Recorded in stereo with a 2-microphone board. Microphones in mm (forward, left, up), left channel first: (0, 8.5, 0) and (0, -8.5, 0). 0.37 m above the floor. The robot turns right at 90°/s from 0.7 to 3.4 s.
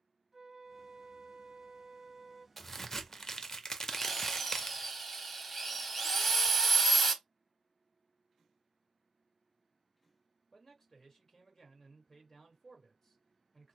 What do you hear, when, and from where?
0.3 s a flute: 160° right, 1.0 m; by 2.5 s straight ahead, 1.0 m
2.6 s a crack: 20° left, 0.5 m; by 4.9 s 95° left, 0.5 m
3.9 s a drill: 10° left (ahead or behind), 0.9 m
10.5 s a man speaking: 30° left (ahead or behind), 1.4 m